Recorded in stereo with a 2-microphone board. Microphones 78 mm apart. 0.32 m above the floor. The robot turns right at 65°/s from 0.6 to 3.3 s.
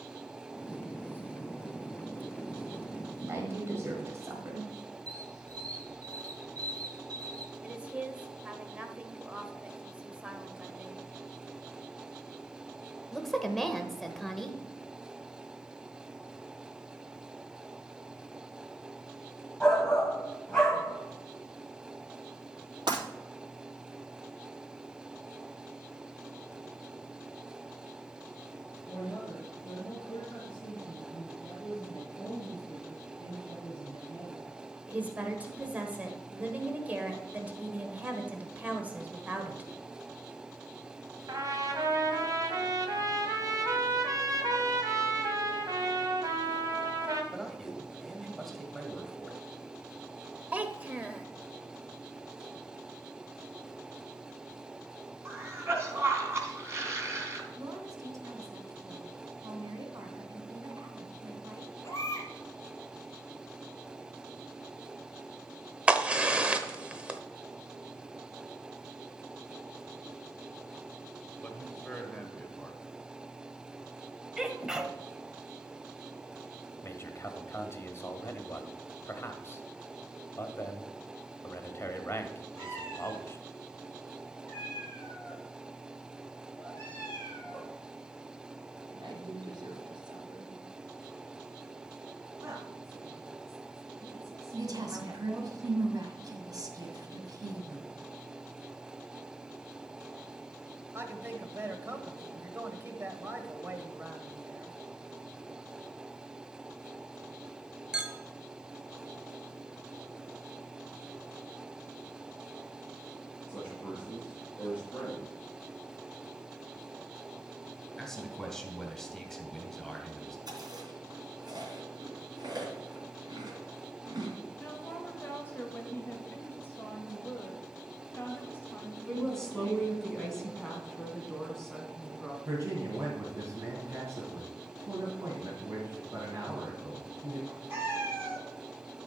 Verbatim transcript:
that you deserve to suffer. It is his, having nothing to offer that keeps you silent, I think. Looks like a man, said Connie. It is better to possess it, living in a garret, than to be the inhabitant of palaces without it. But I do, and you must take my word for it. Hector! Lawrence details that while Mary Barker and Lena Allen were invited. Major Cavalcanti is already one, perhaps, but then hereditary rank is abolished. It has a pearl and miraculous gift of healing. I can think of better company if you're going to keep that Michael waiting around here. Such persons or his friend? Asking the question whether stakes and winnings are in those. Now, former Belter, when he had finished the song in wood, found it was time to They went slowly up the icy path toward the door of sunken rock. Virginia went with this man passively, for an appointment which, but an hour ago, he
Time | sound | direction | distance
3.2 | a woman speaking | 40° right (ahead or behind) | 1.7 m
5.1 | a squeak | 55° right (ahead or behind) | 1.8 m
7.6 | a woman speaking | 20° right (ahead or behind) | 1.0 m
13.1 | a woman speaking | 5° left (ahead or behind) | 1.0 m
19.6 | a shout | 10° left (ahead or behind) | 2 m
22.9 | breaking glass | 70° right (ahead or behind) | 3.5 m
28.9 | a man speaking | 55° left (ahead or behind) | 3.5 m
34.9 | a woman speaking | 20° right (ahead or behind) | 1.3 m
41.3 | a trumpet | 50° right (ahead or behind) | 1.5 m
47.3 | a man speaking | centre (ahead or behind) | 2 m
50.5 | a child speaking | 20° right (ahead or behind) | 0.5 m
55.2 | a cough | 35° right (ahead or behind) | 2.5 m
57.5 | a woman speaking | 50° right (ahead or behind) | 2 m
61.8 | a baby crying | 35° left (ahead or behind) | 1.8 m
65.9 | a crack | 15° right (ahead or behind) | 0.8 m
71.4 | a man speaking | 10° left (ahead or behind) | 1.1 m
74.4 | a sneeze | 10° right (ahead or behind) | 1.2 m
76.8 | a man speaking | 35° left (ahead or behind) | 1.2 m
82.6 | a cat meowing | 35° left (ahead or behind) | 4.5 m
88.9 | a woman speaking | 80° right | 4 m
92.4 | a woman speaking | 35° right (ahead or behind) | 3 m
94.6 | a woman speaking | 55° right (ahead or behind) | 2 m
100.9 | a man speaking | 35° right (ahead or behind) | 1.2 m
107.9 | a clink | 10° right (ahead or behind) | 1.2 m
113.5 | a man speaking | 25° left (ahead or behind) | 4.5 m
118.0 | a man speaking | 5° left (ahead or behind) | 2 m
120.5 | chewing | 65° right (ahead or behind) | 3 m
124.6 | a woman speaking | 30° left (ahead or behind) | 1.7 m
129.1 | a woman speaking | 5° left (ahead or behind) | 2.5 m
132.4 | a man speaking | 30° right (ahead or behind) | 2.5 m
137.7 | a cat meowing | 30° right (ahead or behind) | 3 m